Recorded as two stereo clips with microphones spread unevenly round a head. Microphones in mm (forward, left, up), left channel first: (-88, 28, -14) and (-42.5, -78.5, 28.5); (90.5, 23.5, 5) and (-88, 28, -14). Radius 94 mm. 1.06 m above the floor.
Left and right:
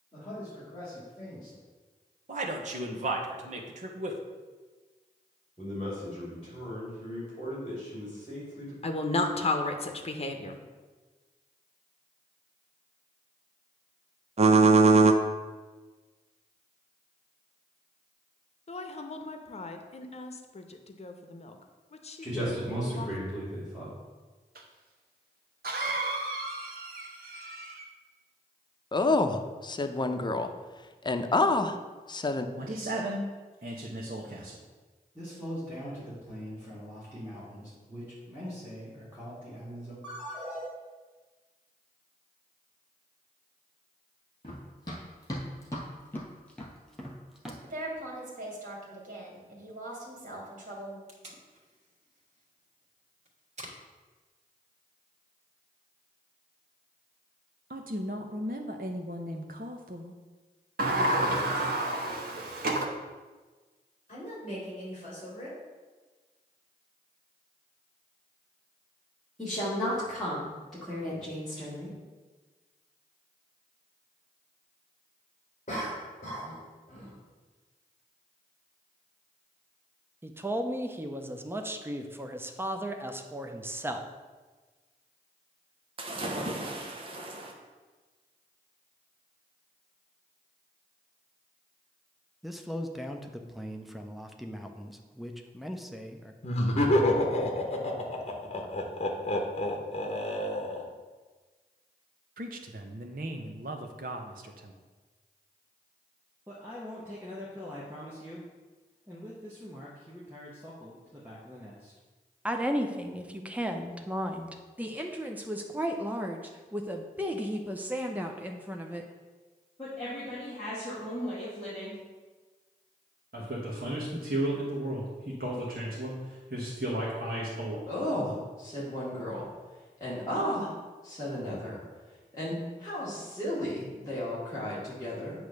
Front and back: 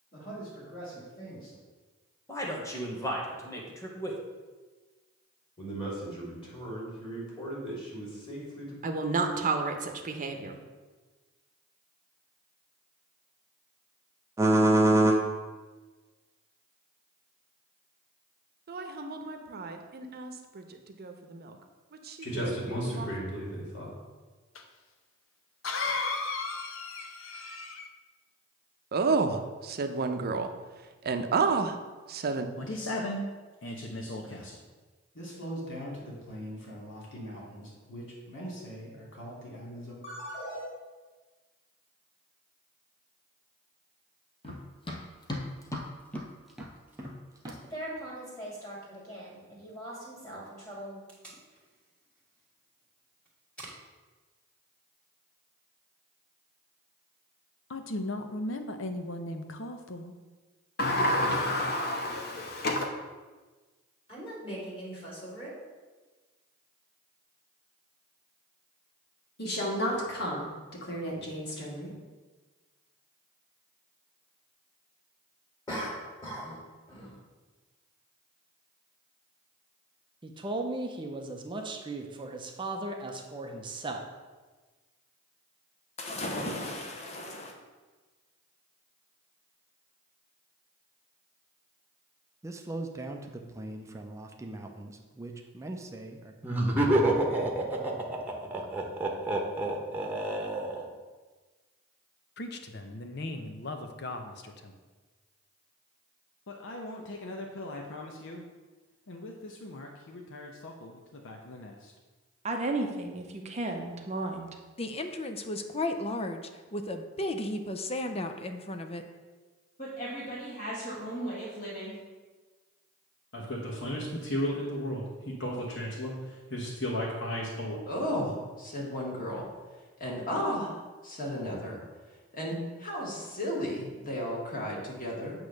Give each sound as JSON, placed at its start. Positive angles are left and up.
{"t": 0.1, "sound": "a man speaking", "azimuth_deg": 45, "distance_m": 3.5}
{"t": 2.3, "sound": "a man speaking", "azimuth_deg": -75, "distance_m": 1.0}
{"t": 5.6, "sound": "a man speaking", "azimuth_deg": 60, "distance_m": 3.5}
{"t": 8.8, "sound": "a woman speaking", "azimuth_deg": 135, "distance_m": 0.8}
{"t": 14.4, "sound": "typing on a keyboard", "azimuth_deg": -105, "distance_m": 0.6}
{"t": 18.7, "sound": "a woman speaking", "azimuth_deg": 145, "distance_m": 0.8}
{"t": 22.2, "sound": "a man speaking", "azimuth_deg": 25, "distance_m": 2.5}
{"t": 24.6, "sound": "a cough", "azimuth_deg": -30, "distance_m": 0.8}
{"t": 28.9, "sound": "a woman speaking", "azimuth_deg": 150, "distance_m": 0.7}
{"t": 32.6, "sound": "a man speaking", "azimuth_deg": -30, "distance_m": 0.8}
{"t": 35.1, "sound": "a man speaking", "azimuth_deg": 20, "distance_m": 2.5}
{"t": 40.0, "sound": "a ringtone", "azimuth_deg": 30, "distance_m": 3.0}
{"t": 44.4, "sound": "running footsteps", "azimuth_deg": 40, "distance_m": 1.5}
{"t": 47.6, "sound": "a woman speaking", "azimuth_deg": -75, "distance_m": 2.5}
{"t": 51.1, "sound": "tape being pulled", "azimuth_deg": -85, "distance_m": 1.5}
{"t": 57.7, "sound": "a woman speaking", "azimuth_deg": -25, "distance_m": 0.7}
{"t": 60.8, "sound": "a sliding door", "azimuth_deg": -45, "distance_m": 0.8}
{"t": 64.1, "sound": "a woman speaking", "azimuth_deg": 60, "distance_m": 3.0}
{"t": 69.4, "sound": "a woman speaking", "azimuth_deg": 30, "distance_m": 2.0}
{"t": 75.7, "sound": "a cough", "azimuth_deg": 70, "distance_m": 2.0}
{"t": 80.2, "sound": "a man speaking", "azimuth_deg": -155, "distance_m": 0.7}
{"t": 86.0, "sound": "a splash", "azimuth_deg": -25, "distance_m": 0.8}
{"t": 92.4, "sound": "a man speaking", "azimuth_deg": 150, "distance_m": 0.6}
{"t": 96.4, "sound": "laughter", "azimuth_deg": 100, "distance_m": 1.0}
{"t": 102.4, "sound": "a man speaking", "azimuth_deg": -35, "distance_m": 0.7}
{"t": 106.5, "sound": "a man speaking", "azimuth_deg": 15, "distance_m": 0.7}
{"t": 112.5, "sound": "a woman speaking", "azimuth_deg": -165, "distance_m": 0.8}
{"t": 114.8, "sound": "a woman speaking", "azimuth_deg": 35, "distance_m": 0.5}
{"t": 119.8, "sound": "a woman speaking", "azimuth_deg": 40, "distance_m": 1.9}
{"t": 123.3, "sound": "a man speaking", "azimuth_deg": -35, "distance_m": 1.2}
{"t": 127.9, "sound": "a woman speaking", "azimuth_deg": 45, "distance_m": 2.0}